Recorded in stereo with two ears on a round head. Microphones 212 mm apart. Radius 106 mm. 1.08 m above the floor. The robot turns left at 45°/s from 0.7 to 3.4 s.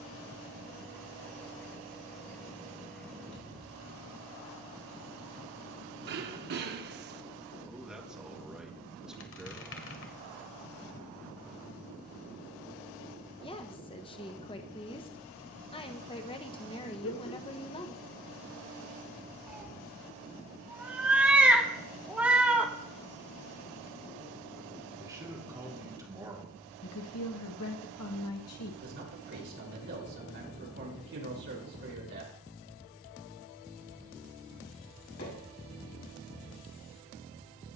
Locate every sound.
3.3 s a thud: 80° left, 4.5 m
6.0 s throat clearing: 45° right (ahead or behind), 0.8 m
7.7 s a man speaking: 5° right (ahead or behind), 1.4 m
9.1 s a squeak: 55° left (ahead or behind), 1.3 m
13.4 s a woman speaking: 20° left (ahead or behind), 0.7 m
17.0 s laughter: 80° left, 4 m
19.5 s a cat meowing: 5° right (ahead or behind), 1.0 m
25.0 s a man speaking: 15° right (ahead or behind), 3 m
26.8 s a woman speaking: 70° left (ahead or behind), 1.0 m
28.8 s a man speaking: 55° right (ahead or behind), 3.5 m
35.2 s a pop: 65° left (ahead or behind), 6 m